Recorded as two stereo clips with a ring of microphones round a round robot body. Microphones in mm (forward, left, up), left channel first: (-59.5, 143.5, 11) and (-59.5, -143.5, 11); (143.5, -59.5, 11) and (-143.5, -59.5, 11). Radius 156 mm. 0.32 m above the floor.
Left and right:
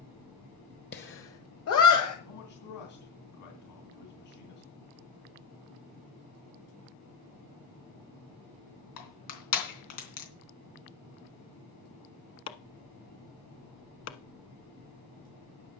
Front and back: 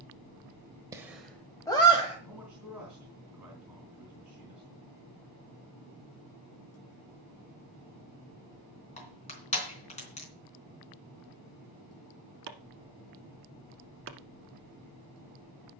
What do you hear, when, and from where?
0.9 s laughter: 110° left, 1.2 m; by 2.1 s 70° left, 1.9 m
2.2 s a man speaking: 95° left, 3 m
9.0 s crushing: 70° left, 3.5 m
12.5 s chopping: 125° left, 1.1 m